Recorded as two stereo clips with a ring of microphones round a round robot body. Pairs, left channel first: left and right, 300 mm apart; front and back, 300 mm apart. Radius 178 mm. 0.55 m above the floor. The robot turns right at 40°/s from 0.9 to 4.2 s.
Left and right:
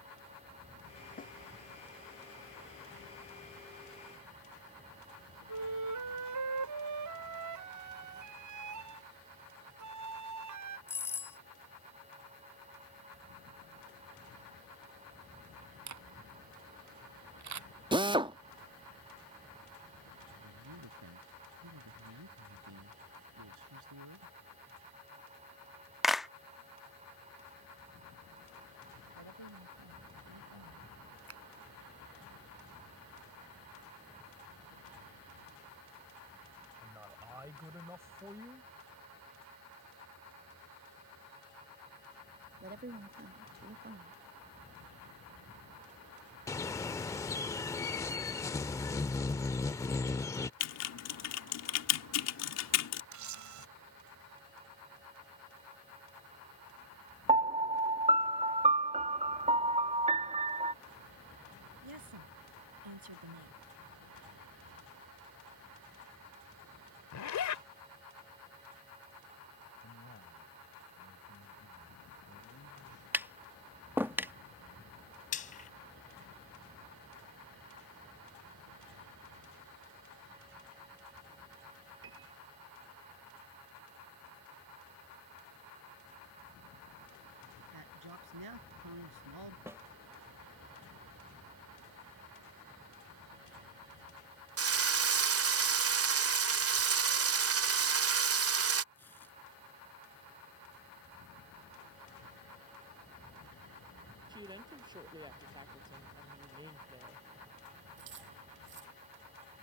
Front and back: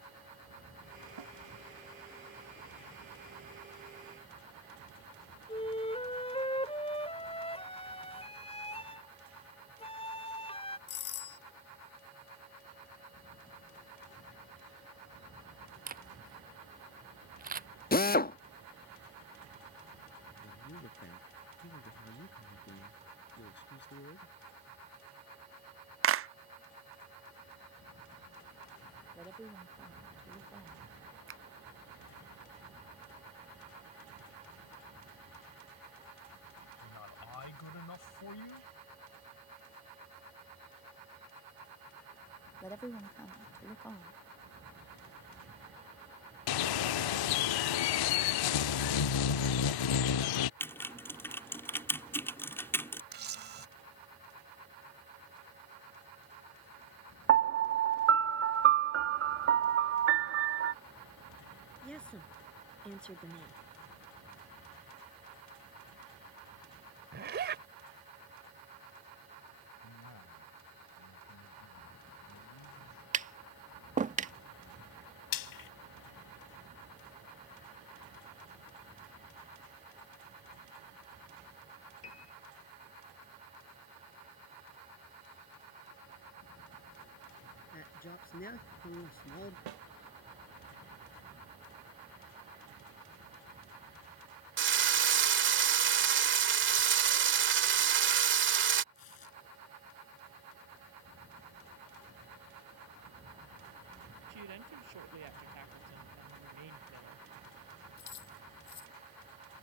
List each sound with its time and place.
1.2 s a snare drum: 150° left; by 1.3 s 160° left
5.5 s a flute: 70° right
10.9 s a doorbell: 10° left
15.9 s a camera shutter: 120° right
17.9 s a drill: 30° right
20.4 s a man speaking: 55° right
26.0 s a clap: straight behind
29.1 s a woman speaking: 90° right
31.3 s a finger snap: 130° right
36.8 s a man speaking: 10° right
42.6 s a woman speaking: 75° right
46.5 s a bird: 10° left
50.6 s typing on a keyboard: 80° left
53.1 s a camera shutter: 120° right
57.3 s a piano: 150° right
61.8 s a woman speaking: 85° right
67.1 s a zipper: 120° left
69.8 s a man speaking: 30° left
73.1 s tapping: 165° right
75.3 s frying: 20° left
82.0 s a piano: 35° right
87.7 s a man speaking: 60° right
89.7 s a snare drum: 170° right
94.6 s a drill: 130° right
98.9 s tearing paper: 5° left
104.3 s a woman speaking: 165° right
108.0 s keys jangling: 35° right